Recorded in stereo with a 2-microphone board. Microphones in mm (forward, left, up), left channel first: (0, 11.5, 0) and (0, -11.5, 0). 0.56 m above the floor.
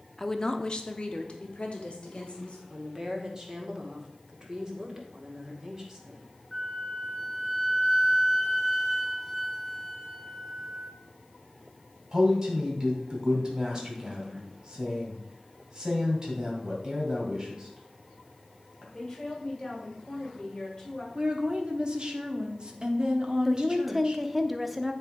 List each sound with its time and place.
0.2 s a woman speaking: 10° left (ahead or behind), 0.6 m; by 2.6 s 50° left (ahead or behind), 2.0 m
2.7 s a woman speaking: 30° right (ahead or behind), 1.7 m
6.5 s a flute: centre (ahead or behind), 1.0 m
12.1 s a man speaking: 35° right (ahead or behind), 2.5 m
18.9 s a woman speaking: 15° left (ahead or behind), 2.5 m
21.1 s a woman speaking: 40° right (ahead or behind), 1.1 m
23.4 s a woman speaking: 5° right (ahead or behind), 0.7 m